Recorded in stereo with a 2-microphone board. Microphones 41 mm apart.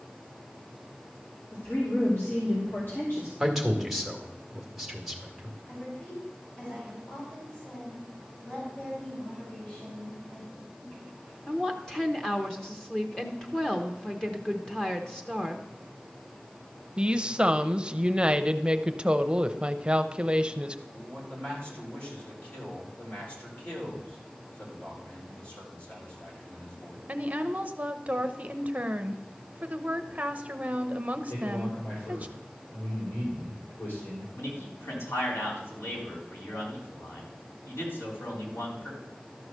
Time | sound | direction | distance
1.5 | a woman speaking | 65° left (ahead or behind) | 3 m
3.4 | a man speaking | centre (ahead or behind) | 2.0 m
5.7 | a woman speaking | 30° left (ahead or behind) | 4.5 m
11.5 | a woman speaking | 10° left (ahead or behind) | 0.8 m
17.0 | a woman speaking | 25° right (ahead or behind) | 0.6 m
20.9 | a man speaking | 35° left (ahead or behind) | 4 m
27.1 | a woman speaking | 35° right (ahead or behind) | 0.9 m
31.3 | a man speaking | 75° left (ahead or behind) | 4 m
34.3 | a man speaking | 80° left | 3.5 m